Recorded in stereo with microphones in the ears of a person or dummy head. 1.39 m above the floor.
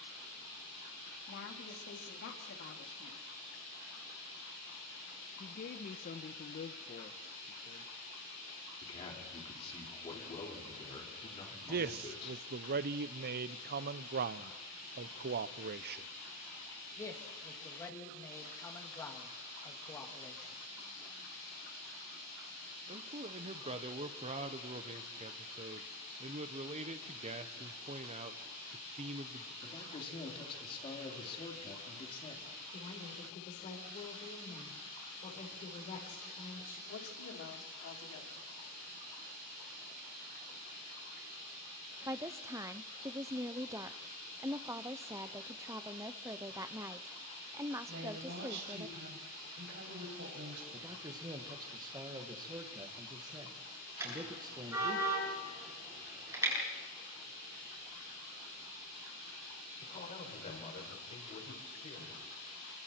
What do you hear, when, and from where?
1.3 s a woman speaking: 60° left (ahead or behind), 2.5 m
5.4 s a woman speaking: 40° left (ahead or behind), 1.0 m
8.8 s a man speaking: 30° left (ahead or behind), 4.5 m
11.7 s a man speaking: 50° right (ahead or behind), 0.5 m
17.0 s a man speaking: 15° left (ahead or behind), 2 m
22.9 s a man speaking: 30° right (ahead or behind), 0.8 m
29.6 s a man speaking: 25° left (ahead or behind), 3 m
32.7 s a woman speaking: 40° left (ahead or behind), 4 m
36.9 s a man speaking: 75° left (ahead or behind), 4 m
42.1 s a woman speaking: 15° right (ahead or behind), 0.6 m
47.9 s a woman speaking: 65° right (ahead or behind), 6 m
50.7 s a man speaking: 20° right (ahead or behind), 1.4 m
54.0 s a car horn: 20° right (ahead or behind), 9 m
59.8 s a man speaking: 40° left (ahead or behind), 5 m